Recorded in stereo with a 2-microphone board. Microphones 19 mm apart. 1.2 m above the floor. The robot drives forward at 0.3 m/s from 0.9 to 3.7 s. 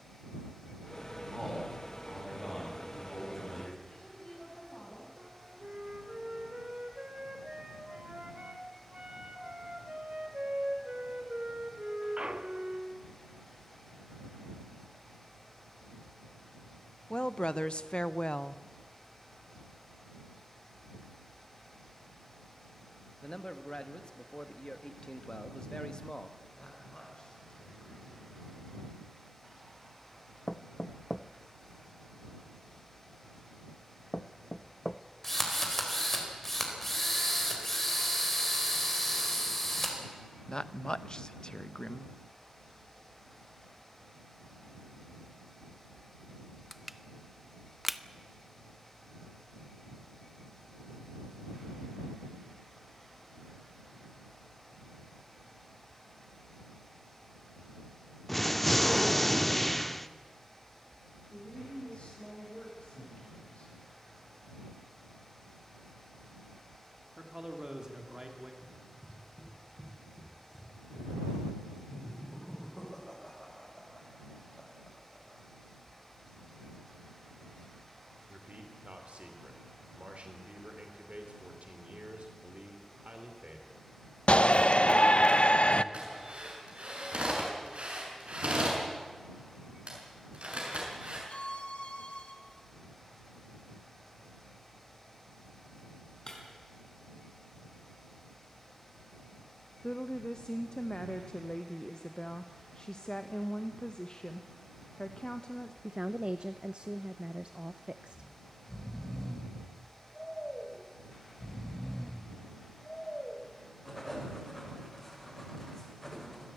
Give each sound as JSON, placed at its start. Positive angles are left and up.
{"t": 1.3, "sound": "a man speaking", "side_deg": 0, "distance_m": 7.5}
{"t": 3.9, "sound": "a woman speaking", "side_deg": 45, "distance_m": 10.0}
{"t": 5.2, "sound": "a flute", "side_deg": -85, "distance_m": 3.0}
{"t": 12.2, "sound": "a clunk", "side_deg": -55, "distance_m": 0.8}
{"t": 17.1, "sound": "a woman speaking", "side_deg": 55, "distance_m": 0.8}
{"t": 23.2, "sound": "a man speaking", "side_deg": 40, "distance_m": 1.3}
{"t": 26.5, "sound": "a woman speaking", "side_deg": 40, "distance_m": 5.0}
{"t": 30.5, "sound": "knocking", "side_deg": 30, "distance_m": 0.6}
{"t": 35.2, "sound": "a drill", "side_deg": 10, "distance_m": 4.0}
{"t": 40.5, "sound": "a woman speaking", "side_deg": 35, "distance_m": 0.8}
{"t": 46.7, "sound": "crushing", "side_deg": -10, "distance_m": 0.7}
{"t": 58.3, "sound": "an explosion", "side_deg": 10, "distance_m": 0.8}
{"t": 61.3, "sound": "a woman speaking", "side_deg": 70, "distance_m": 8.0}
{"t": 67.2, "sound": "a man speaking", "side_deg": -30, "distance_m": 2.5}
{"t": 68.6, "sound": "running footsteps", "side_deg": -10, "distance_m": 5.0}
{"t": 71.9, "sound": "laughter", "side_deg": 40, "distance_m": 6.0}
{"t": 78.3, "sound": "a man speaking", "side_deg": -85, "distance_m": 3.5}
{"t": 84.3, "sound": "a shout", "side_deg": 70, "distance_m": 0.8}
{"t": 85.9, "sound": "a drill", "side_deg": -80, "distance_m": 6.5}
{"t": 91.3, "sound": "a violin", "side_deg": 80, "distance_m": 2.5}
{"t": 96.3, "sound": "breaking glass", "side_deg": 35, "distance_m": 5.0}
{"t": 99.8, "sound": "a woman speaking", "side_deg": 45, "distance_m": 0.9}
{"t": 105.8, "sound": "a woman speaking", "side_deg": -60, "distance_m": 0.6}
{"t": 108.1, "sound": "snoring", "side_deg": 30, "distance_m": 3.5}
{"t": 113.8, "sound": "writing", "side_deg": 10, "distance_m": 6.5}